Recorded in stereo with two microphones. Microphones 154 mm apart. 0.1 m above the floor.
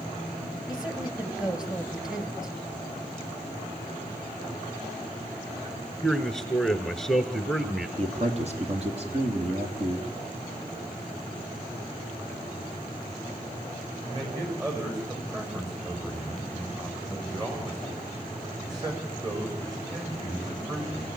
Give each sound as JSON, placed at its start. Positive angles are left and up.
{"t": 0.7, "sound": "a woman speaking", "side_deg": -5, "distance_m": 2.5}
{"t": 6.0, "sound": "a man speaking", "side_deg": 5, "distance_m": 1.2}
{"t": 8.0, "sound": "a man speaking", "side_deg": -45, "distance_m": 3.0}
{"t": 14.1, "sound": "a man speaking", "side_deg": -25, "distance_m": 8.0}